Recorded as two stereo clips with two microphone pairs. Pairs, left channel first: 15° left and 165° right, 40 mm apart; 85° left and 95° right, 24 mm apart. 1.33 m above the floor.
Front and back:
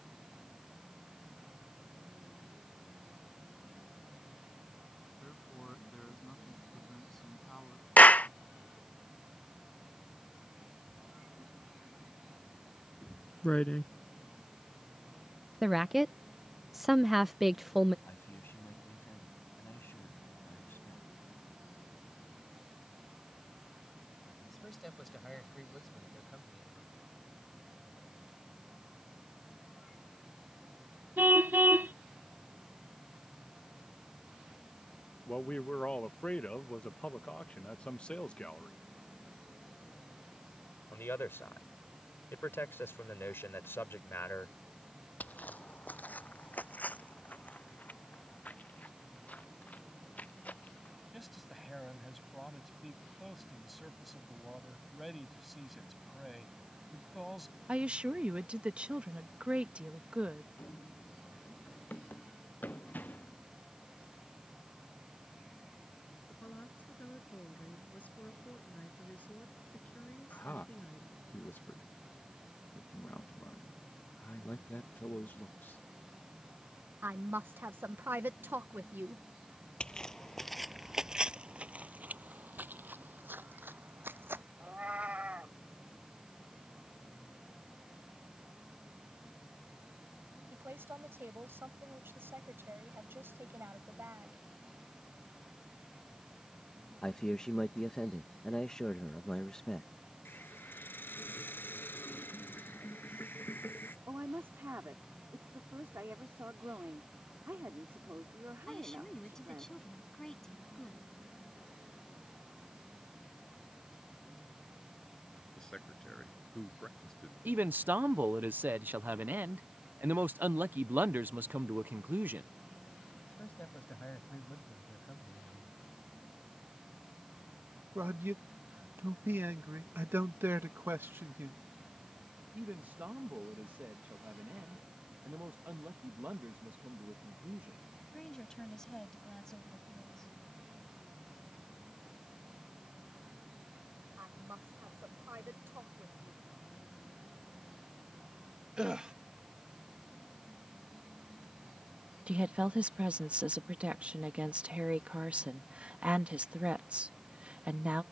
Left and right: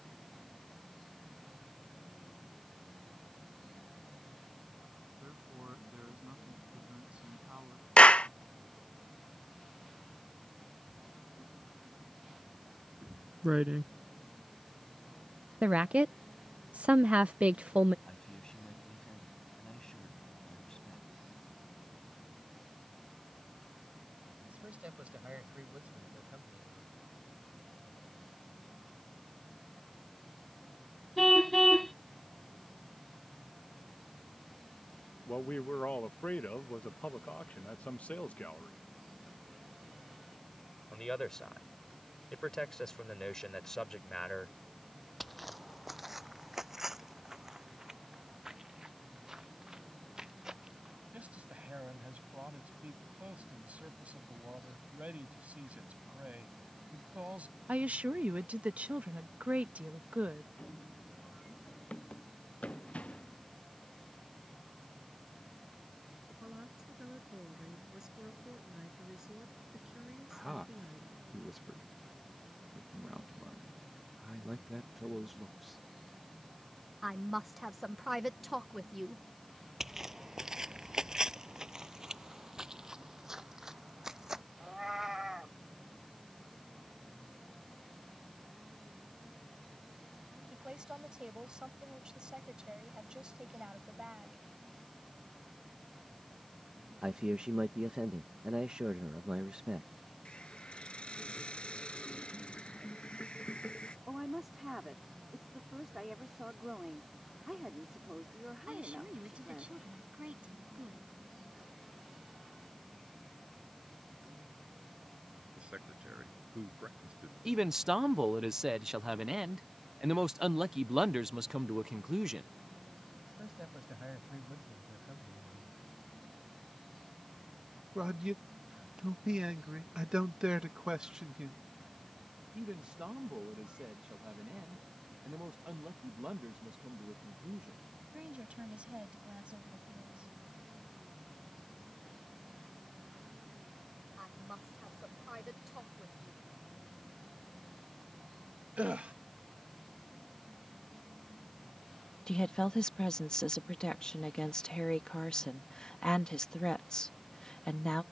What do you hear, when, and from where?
5.2 s a man speaking: 65° right
8.0 s a clap: 55° left
10.9 s writing: 45° right
15.6 s a woman speaking: 80° right
18.1 s a man speaking: 20° left
24.5 s a man speaking: 75° right
31.2 s a car horn: 165° left
35.3 s a man speaking: 75° left
40.9 s a man speaking: 15° left
45.2 s footsteps: 5° right; by 51.0 s 35° right
51.1 s a man speaking: 75° right
57.7 s a woman speaking: 105° right
60.6 s running footsteps: 50° left; by 63.4 s 55° left
66.3 s a woman speaking: 30° right
70.3 s a man speaking: 15° right
77.0 s a woman speaking: 175° left
79.8 s footsteps: 35° right; by 84.4 s 165° right
84.6 s a cat meowing: 160° right
90.5 s a woman speaking: 150° right
97.0 s a man speaking: 55° right
100.2 s a hiss: 40° left
104.1 s a woman speaking: 175° right
108.7 s a woman speaking: 60° right
115.6 s a man speaking: 60° right
117.5 s a man speaking: 160° right
123.2 s a man speaking: 30° right
128.0 s a man speaking: 155° right
132.5 s a man speaking: 135° right
138.1 s a woman speaking: 60° right
144.2 s a woman speaking: straight behind
148.8 s a gasp: 100° right
152.3 s a woman speaking: 140° left